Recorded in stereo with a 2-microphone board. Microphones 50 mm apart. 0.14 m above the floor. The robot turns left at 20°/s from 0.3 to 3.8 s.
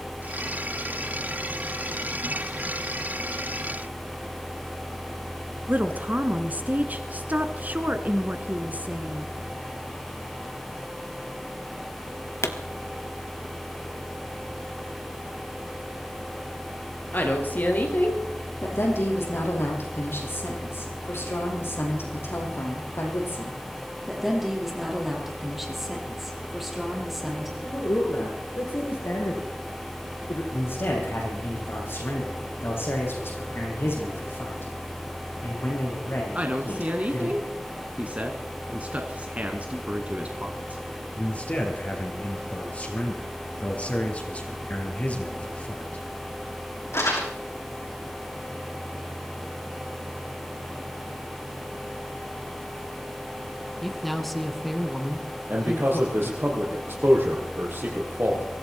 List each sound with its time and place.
5.7 s a woman speaking: 35° right (ahead or behind), 1.3 m
12.4 s a pop: 65° left (ahead or behind), 1.0 m
17.1 s a woman speaking: 40° left (ahead or behind), 3.5 m
18.6 s a woman speaking: 55° left (ahead or behind), 4.5 m
24.1 s a woman speaking: 5° right (ahead or behind), 4 m
27.6 s a man speaking: 65° left (ahead or behind), 5 m
30.5 s a man speaking: 50° left (ahead or behind), 5.5 m
36.4 s a woman speaking: 30° right (ahead or behind), 1.3 m
41.2 s a man speaking: 30° left (ahead or behind), 2.5 m
46.9 s crumpling: 70° left (ahead or behind), 5.5 m
53.8 s a man speaking: centre (ahead or behind), 1.4 m
55.5 s a man speaking: 50° right (ahead or behind), 5.5 m